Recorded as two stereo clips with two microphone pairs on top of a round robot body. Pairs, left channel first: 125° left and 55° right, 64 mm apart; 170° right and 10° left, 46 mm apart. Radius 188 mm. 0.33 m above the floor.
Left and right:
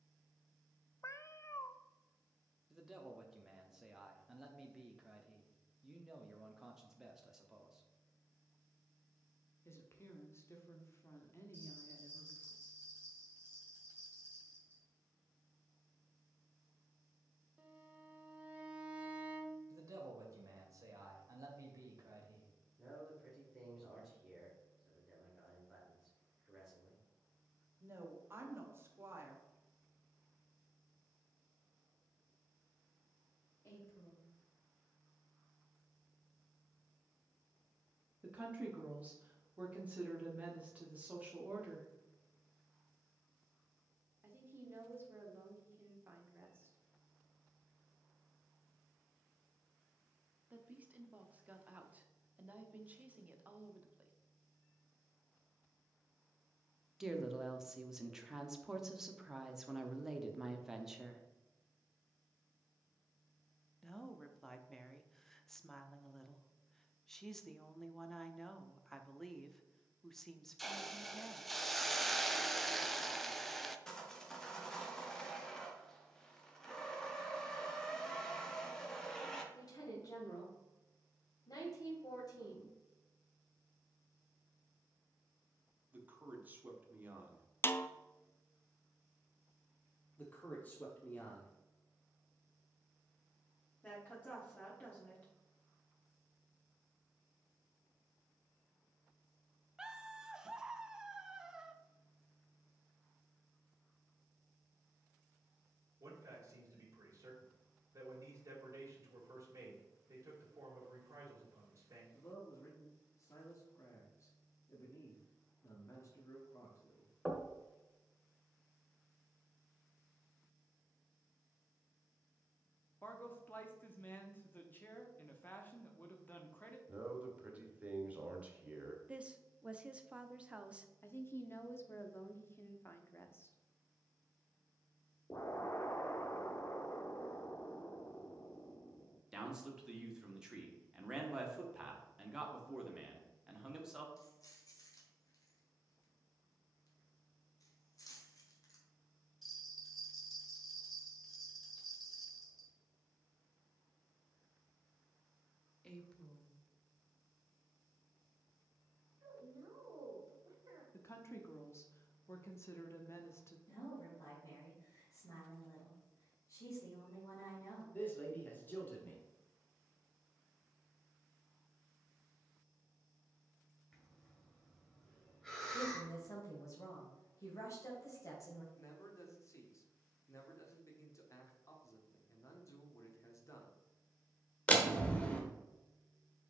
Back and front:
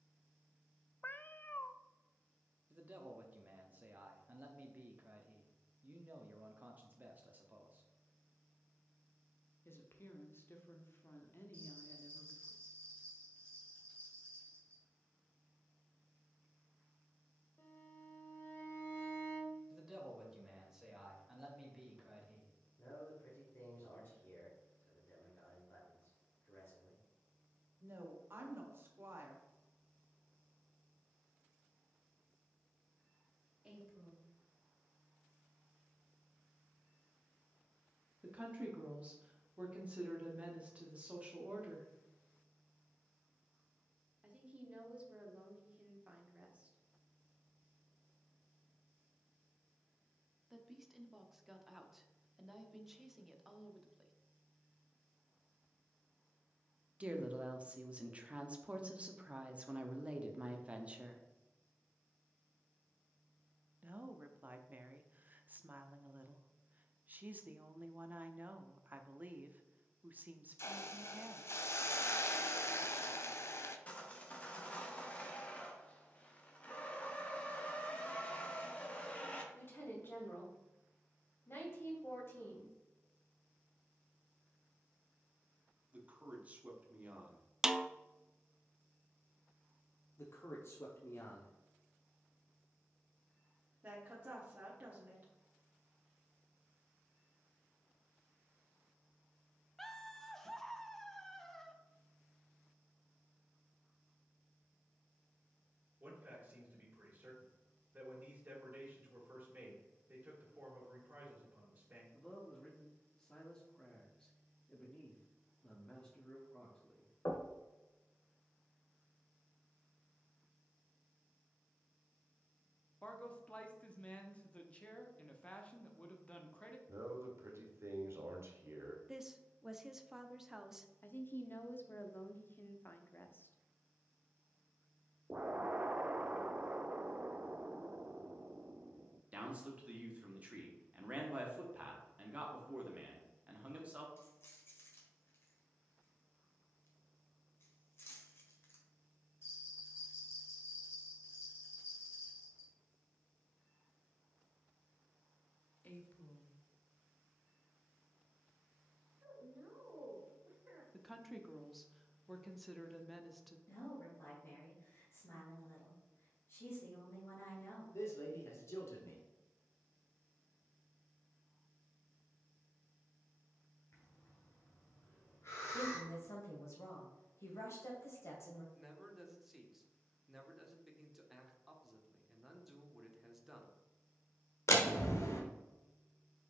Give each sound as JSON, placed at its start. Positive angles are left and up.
{"t": 1.0, "sound": "a cat meowing", "azimuth_deg": 160, "distance_m": 0.5}
{"t": 2.7, "sound": "a man speaking", "azimuth_deg": 5, "distance_m": 1.1}
{"t": 9.7, "sound": "a woman speaking", "azimuth_deg": 170, "distance_m": 1.2}
{"t": 11.5, "sound": "a bell", "azimuth_deg": -110, "distance_m": 3.0}
{"t": 17.6, "sound": "a violin", "azimuth_deg": -120, "distance_m": 0.9}
{"t": 19.7, "sound": "a man speaking", "azimuth_deg": -70, "distance_m": 2.0}
{"t": 22.8, "sound": "a man speaking", "azimuth_deg": -130, "distance_m": 2.0}
{"t": 27.8, "sound": "a woman speaking", "azimuth_deg": -20, "distance_m": 1.8}
{"t": 33.6, "sound": "a woman speaking", "azimuth_deg": 75, "distance_m": 1.9}
{"t": 38.2, "sound": "a woman speaking", "azimuth_deg": -30, "distance_m": 1.4}
{"t": 44.2, "sound": "a woman speaking", "azimuth_deg": -40, "distance_m": 1.8}
{"t": 50.5, "sound": "a woman speaking", "azimuth_deg": -70, "distance_m": 1.2}
{"t": 57.0, "sound": "a woman speaking", "azimuth_deg": -10, "distance_m": 1.2}
{"t": 63.8, "sound": "a woman speaking", "azimuth_deg": 25, "distance_m": 1.0}
{"t": 70.6, "sound": "a hiss", "azimuth_deg": -145, "distance_m": 0.7}
{"t": 73.9, "sound": "sawing", "azimuth_deg": -145, "distance_m": 1.6}
{"t": 79.5, "sound": "a woman speaking", "azimuth_deg": 150, "distance_m": 2.5}
{"t": 85.9, "sound": "a man speaking", "azimuth_deg": -30, "distance_m": 1.5}
{"t": 87.6, "sound": "a snare drum", "azimuth_deg": 75, "distance_m": 0.6}
{"t": 90.2, "sound": "a man speaking", "azimuth_deg": -170, "distance_m": 1.1}
{"t": 93.8, "sound": "a woman speaking", "azimuth_deg": 55, "distance_m": 1.8}
{"t": 99.8, "sound": "laughter", "azimuth_deg": -95, "distance_m": 1.1}
{"t": 106.0, "sound": "a man speaking", "azimuth_deg": -50, "distance_m": 2.5}
{"t": 112.1, "sound": "a man speaking", "azimuth_deg": 130, "distance_m": 1.5}
{"t": 117.2, "sound": "knocking", "azimuth_deg": -150, "distance_m": 1.3}
{"t": 123.0, "sound": "a man speaking", "azimuth_deg": 170, "distance_m": 1.2}
{"t": 126.9, "sound": "a man speaking", "azimuth_deg": 0, "distance_m": 1.7}
{"t": 129.1, "sound": "a woman speaking", "azimuth_deg": -60, "distance_m": 1.0}
{"t": 131.0, "sound": "a woman speaking", "azimuth_deg": 175, "distance_m": 1.0}
{"t": 135.3, "sound": "an explosion", "azimuth_deg": 70, "distance_m": 0.5}
{"t": 139.3, "sound": "a man speaking", "azimuth_deg": -10, "distance_m": 1.7}
{"t": 144.2, "sound": "keys jangling", "azimuth_deg": 155, "distance_m": 1.7}
{"t": 149.4, "sound": "a bell", "azimuth_deg": -145, "distance_m": 2.0}
{"t": 155.8, "sound": "a woman speaking", "azimuth_deg": -150, "distance_m": 1.4}
{"t": 159.2, "sound": "a woman speaking", "azimuth_deg": -45, "distance_m": 2.5}
{"t": 160.9, "sound": "a woman speaking", "azimuth_deg": 95, "distance_m": 1.2}
{"t": 163.7, "sound": "a woman speaking", "azimuth_deg": 155, "distance_m": 3.0}
{"t": 167.9, "sound": "a man speaking", "azimuth_deg": -170, "distance_m": 1.4}
{"t": 173.9, "sound": "breathing", "azimuth_deg": -150, "distance_m": 2.0}
{"t": 175.7, "sound": "a woman speaking", "azimuth_deg": 165, "distance_m": 2.5}
{"t": 178.7, "sound": "a man speaking", "azimuth_deg": 90, "distance_m": 1.7}
{"t": 184.7, "sound": "a door slam", "azimuth_deg": -160, "distance_m": 1.4}